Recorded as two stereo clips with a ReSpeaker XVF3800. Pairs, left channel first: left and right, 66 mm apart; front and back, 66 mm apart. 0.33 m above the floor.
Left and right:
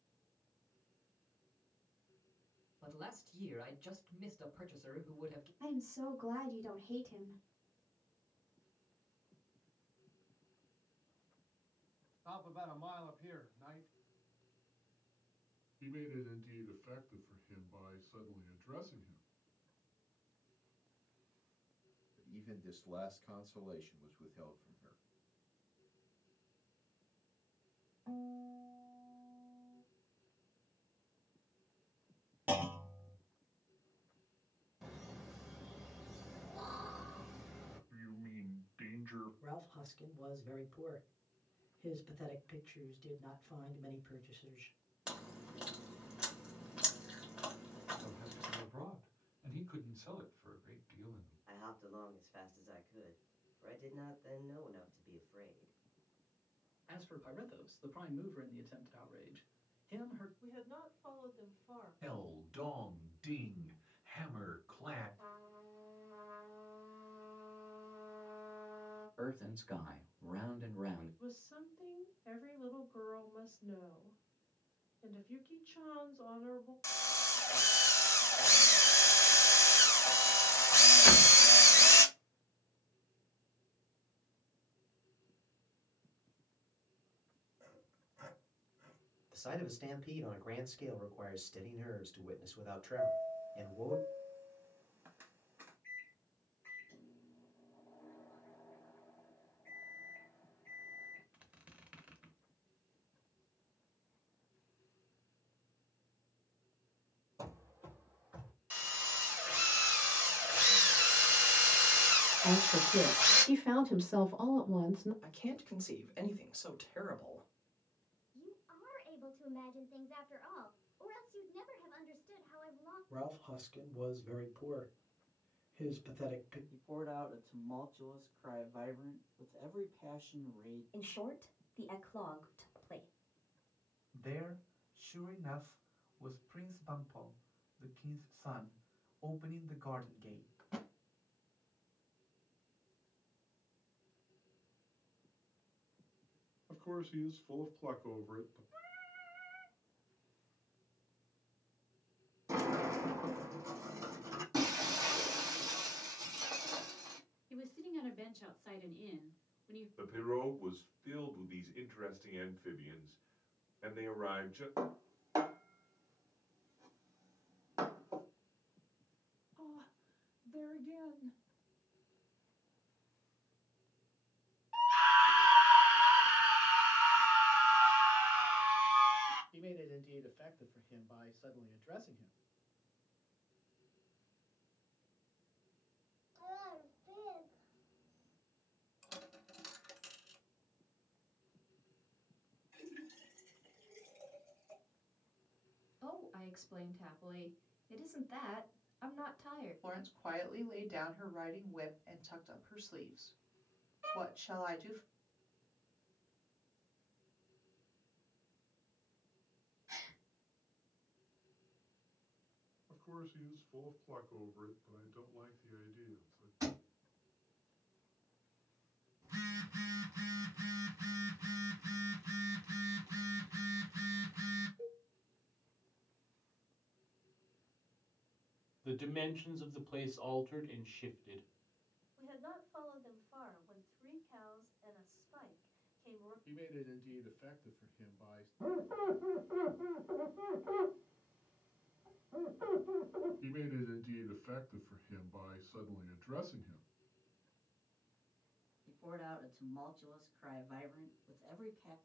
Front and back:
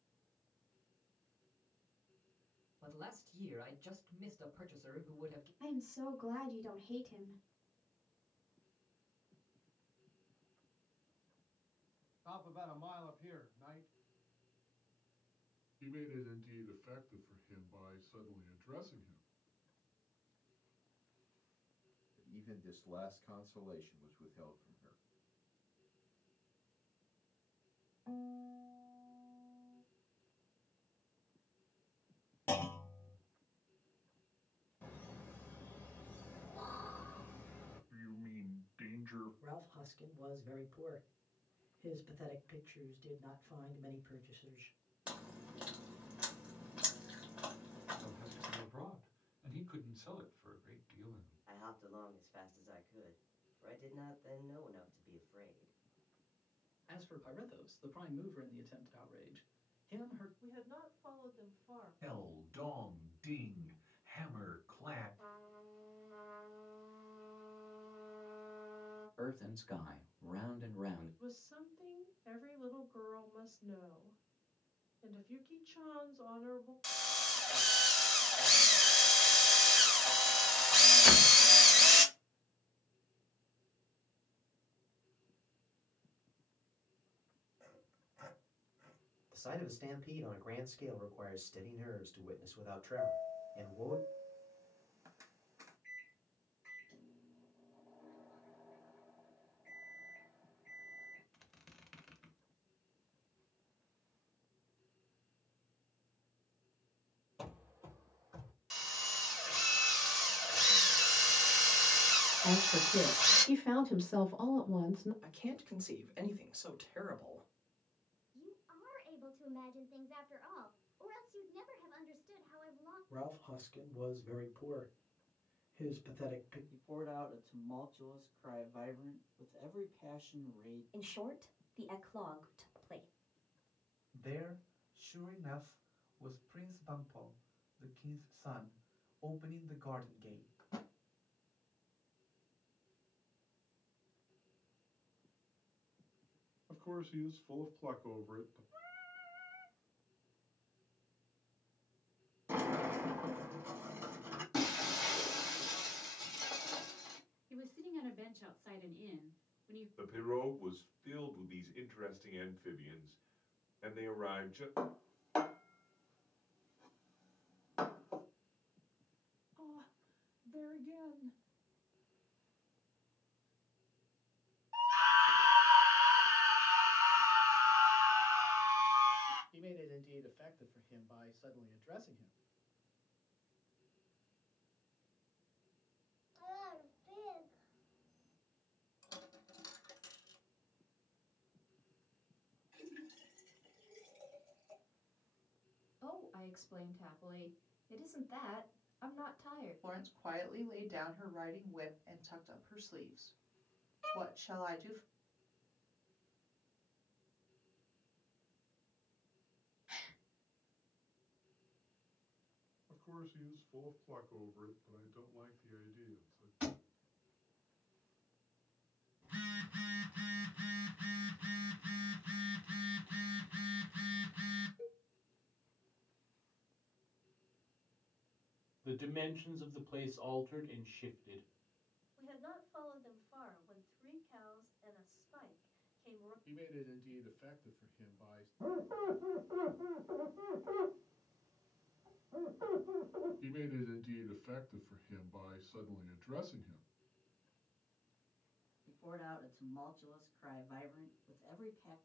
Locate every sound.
2.8 s a man speaking: 165° right, 1.7 m
5.6 s a woman speaking: 110° right, 1.8 m
12.2 s a man speaking: 130° right, 1.3 m
15.8 s a man speaking: 115° right, 1.9 m
22.2 s a man speaking: straight ahead, 1.1 m
28.1 s a guitar: 135° right, 1.7 m
32.5 s a clunk: 40° right, 0.5 m
34.8 s laughter: 10° right, 0.9 m
37.9 s a man speaking: 130° right, 1.0 m
39.4 s a man speaking: 165° left, 1.3 m
45.1 s chewing: 140° right, 0.9 m
47.9 s a man speaking: 110° right, 1.7 m
51.5 s a man speaking: 135° right, 1.7 m
56.9 s a man speaking: 60° right, 1.3 m
60.4 s a woman speaking: 160° right, 1.6 m
62.0 s a man speaking: 165° right, 1.9 m
65.2 s a trumpet: 100° right, 1.2 m
69.2 s a man speaking: 60° right, 1.0 m
71.2 s a woman speaking: 90° left, 0.9 m
76.8 s a drill: 85° left, 0.6 m
81.0 s a door slam: 80° left, 0.6 m
87.6 s sawing: 105° right, 1.8 m
89.3 s a man speaking: 160° right, 1.7 m
93.0 s a chime: 145° right, 0.6 m
95.8 s a microwave: 115° left, 1.0 m
101.3 s a squeak: 75° right, 0.5 m
107.4 s running footsteps: 95° right, 0.5 m; by 108.5 s 165° right, 1.1 m
108.7 s a drill: 100° right, 1.4 m
112.4 s a woman speaking: 45° right, 0.9 m
115.2 s a woman speaking: 130° left, 0.9 m
118.3 s a woman speaking: 110° left, 0.9 m
123.1 s a man speaking: 25° right, 1.6 m
126.7 s a man speaking: 115° right, 1.5 m
130.9 s a woman speaking: 110° left, 0.9 m
134.1 s a man speaking: 120° right, 1.8 m
140.6 s a thud: 5° right, 0.7 m
146.7 s a man speaking: 145° right, 0.8 m
148.7 s singing: 165° right, 1.2 m
152.5 s a sliding door: 125° right, 0.5 m
154.5 s breaking glass: 95° right, 1.5 m
157.5 s a woman speaking: 175° left, 1.0 m
160.0 s a man speaking: 65° right, 1.5 m
164.8 s dishes clattering: 75° right, 1.0 m
169.6 s a woman speaking: 155° right, 0.8 m
174.7 s a scream: 160° right, 1.7 m
179.5 s a man speaking: 60° left, 0.8 m
186.3 s a child speaking: 90° right, 0.9 m
189.0 s a dropped coin: straight ahead, 0.6 m
192.7 s a splash: 115° right, 1.8 m
196.0 s a woman speaking: 15° right, 1.0 m
199.8 s a woman speaking: 155° right, 1.7 m
204.0 s a violin: 80° right, 0.7 m
209.9 s a gasp: 105° right, 0.6 m
212.9 s a man speaking: 140° right, 1.1 m
216.6 s a thud: 115° right, 1.5 m
219.2 s a phone buzzing: 115° right, 0.7 m
224.8 s a cowbell: 100° right, 0.7 m
228.8 s a man speaking: 160° right, 1.4 m
232.2 s a woman speaking: 100° right, 1.8 m
236.4 s a man speaking: 60° left, 1.0 m
238.6 s a squeak: 155° right, 0.8 m
243.4 s a man speaking: 100° right, 2.0 m
248.9 s a man speaking: 10° right, 1.2 m